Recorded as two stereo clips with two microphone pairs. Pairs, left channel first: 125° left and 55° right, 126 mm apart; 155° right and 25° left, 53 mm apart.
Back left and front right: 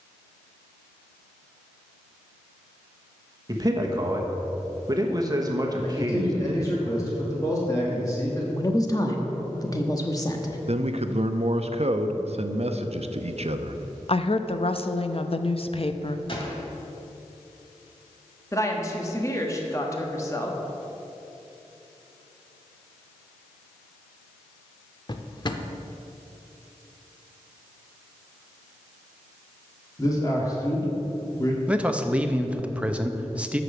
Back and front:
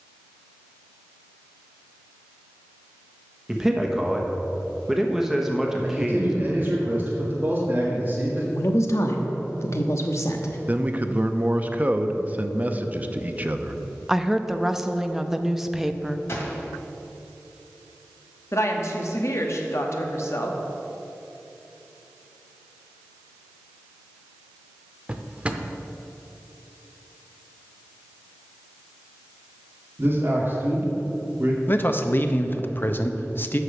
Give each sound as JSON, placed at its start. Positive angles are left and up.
{"t": 3.5, "sound": "a man speaking", "azimuth_deg": -50, "distance_m": 1.1}
{"t": 5.8, "sound": "a man speaking", "azimuth_deg": 70, "distance_m": 1.6}
{"t": 8.5, "sound": "a man speaking", "azimuth_deg": -175, "distance_m": 1.1}
{"t": 10.7, "sound": "a man speaking", "azimuth_deg": -30, "distance_m": 0.6}
{"t": 14.1, "sound": "a woman speaking", "azimuth_deg": 110, "distance_m": 0.6}
{"t": 16.3, "sound": "a gunshot", "azimuth_deg": 170, "distance_m": 1.8}
{"t": 18.5, "sound": "a woman speaking", "azimuth_deg": -170, "distance_m": 1.2}
{"t": 25.1, "sound": "a drawer", "azimuth_deg": 90, "distance_m": 0.6}
{"t": 30.0, "sound": "a man speaking", "azimuth_deg": 70, "distance_m": 2.5}
{"t": 31.7, "sound": "a man speaking", "azimuth_deg": -130, "distance_m": 0.6}